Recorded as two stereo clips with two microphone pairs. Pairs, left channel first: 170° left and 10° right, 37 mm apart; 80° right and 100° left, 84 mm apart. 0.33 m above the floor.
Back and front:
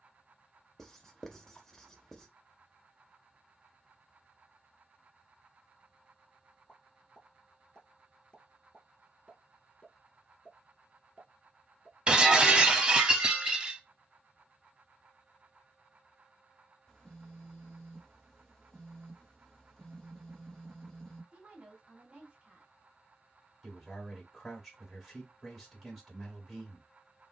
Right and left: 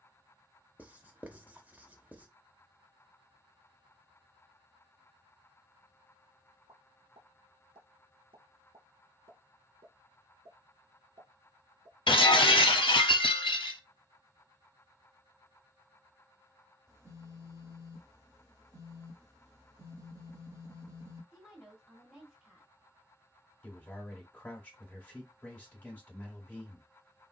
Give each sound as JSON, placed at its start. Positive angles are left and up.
{"t": 0.8, "sound": "writing", "azimuth_deg": 125, "distance_m": 0.5}
{"t": 6.7, "sound": "a pop", "azimuth_deg": 110, "distance_m": 0.6}
{"t": 12.1, "sound": "breaking glass", "azimuth_deg": -75, "distance_m": 0.5}
{"t": 16.9, "sound": "a phone buzzing", "azimuth_deg": 100, "distance_m": 1.2}
{"t": 21.3, "sound": "a woman speaking", "azimuth_deg": 15, "distance_m": 1.7}
{"t": 23.6, "sound": "a man speaking", "azimuth_deg": -105, "distance_m": 0.8}